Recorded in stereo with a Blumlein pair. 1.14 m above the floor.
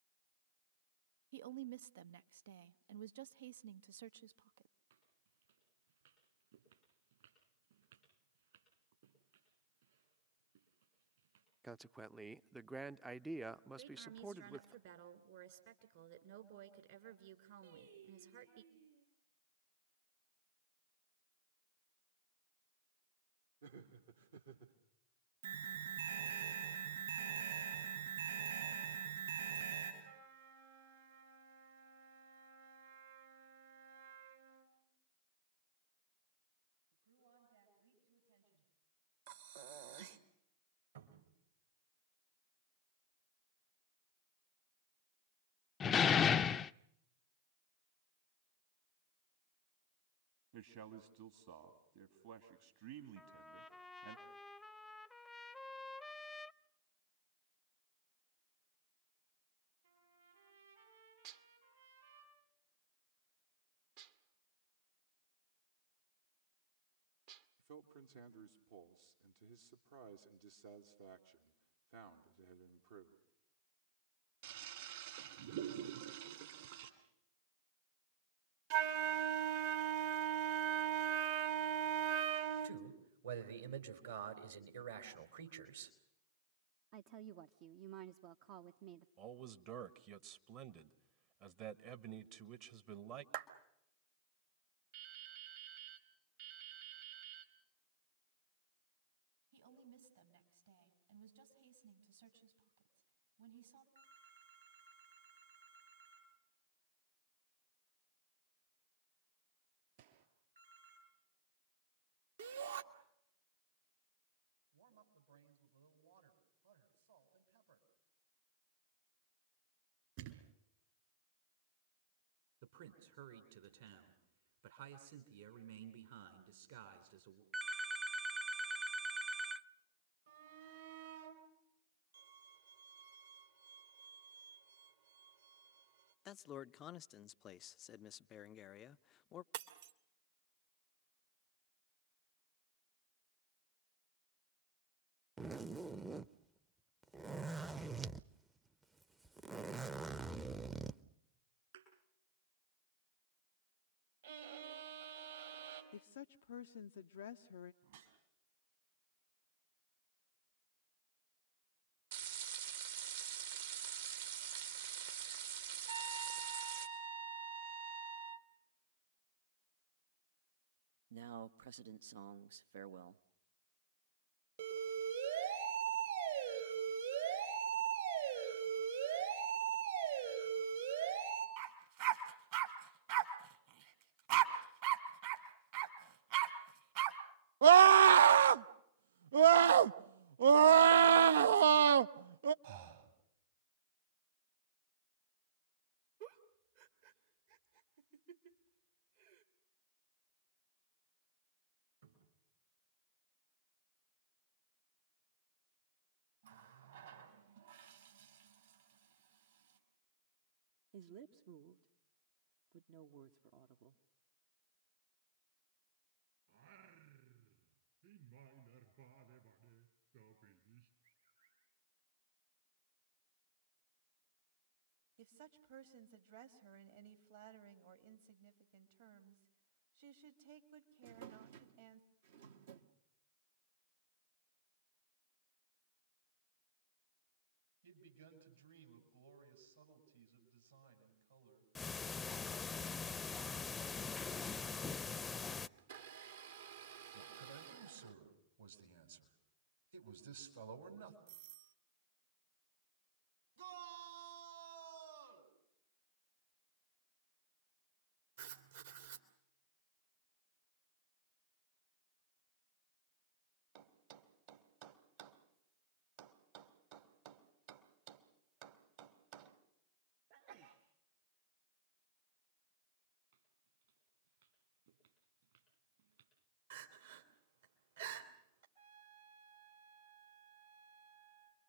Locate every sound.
1.3 s a woman speaking: 60° right, 0.7 m
4.9 s footsteps: 65° right, 6.5 m
11.6 s a man speaking: 5° right, 0.6 m
13.8 s a woman speaking: 55° right, 3.5 m
17.6 s singing: 60° right, 8.5 m
23.6 s laughter: 65° right, 1.9 m
25.4 s an alarm: 65° right, 9.5 m
30.0 s a flute: 55° right, 4 m
36.9 s a woman speaking: 65° right, 7 m
39.3 s breathing: 55° right, 1.8 m
41.0 s a cupboard door: 70° right, 4 m
45.8 s a door slam: 25° left, 0.5 m
50.5 s a man speaking: 55° right, 2.5 m
53.2 s a trumpet: 10° left, 0.7 m
59.8 s a trumpet: 70° right, 9.5 m
61.2 s dishes clattering: 45° right, 1.1 m
67.6 s a man speaking: 60° right, 1.5 m
74.4 s a toilet flushing: 55° right, 3 m
78.7 s a flute: 50° right, 1.5 m
82.6 s a man speaking: 65° right, 3.5 m
86.9 s a woman speaking: 45° right, 0.8 m
89.2 s a man speaking: 40° right, 1.3 m
93.3 s a clap: 50° right, 1.8 m
94.9 s dripping: 50° right, 2 m
99.5 s a woman speaking: 65° right, 5 m
104.0 s a phone ringing: 70° right, 7.5 m
110.0 s a gunshot: 50° right, 3 m
112.4 s a shout: 65° right, 1.7 m
114.7 s a man speaking: 65° right, 4.5 m
120.2 s a thud: 50° right, 3 m
122.6 s a man speaking: 55° right, 3.5 m
127.5 s a phone ringing: 10° right, 0.5 m
130.3 s a shout: 65° right, 4 m
132.1 s a violin: 60° right, 2.5 m
136.2 s a man speaking: 30° left, 0.5 m
139.5 s breaking glass: 55° right, 1.7 m
145.4 s a zipper: 10° right, 0.8 m
151.7 s a thud: 65° right, 7 m
154.2 s a violin: 65° right, 4 m
155.9 s a woman speaking: 60° left, 0.5 m
157.8 s a whoosh: 60° right, 4 m
162.1 s frying: 60° right, 2 m
165.9 s a trumpet: 65° right, 1.1 m
171.1 s a man speaking: 65° right, 0.7 m
174.6 s a siren: 60° right, 7.5 m
181.6 s a dog barking: 50° right, 2.5 m
187.6 s a scream: 65° right, 0.6 m
192.6 s breathing: 55° right, 3 m
196.2 s a giggle: 50° right, 1.6 m
202.0 s a cupboard door: 70° right, 5 m
206.4 s a running tap: 65° right, 5 m
210.9 s a woman speaking: 50° right, 1.0 m
216.5 s singing: 50° right, 3 m
221.0 s a bird: 60° right, 7 m
225.2 s a woman speaking: 55° right, 2.5 m
231.0 s a drawer: 60° right, 1.1 m
237.8 s a man speaking: 70° right, 7 m
241.8 s ticking: 15° left, 0.7 m
245.8 s a blender: 65° right, 2 m
247.1 s a man speaking: 65° right, 4.5 m
251.3 s a doorbell: 60° right, 2 m
253.6 s a shout: 65° right, 5.5 m
258.4 s writing: 60° right, 2.5 m
263.8 s a thud: 45° right, 1.8 m
270.3 s a sneeze: 45° right, 2.5 m
273.3 s footsteps: 65° right, 6 m
276.7 s crying: 65° right, 3 m
278.8 s a trumpet: 70° right, 5 m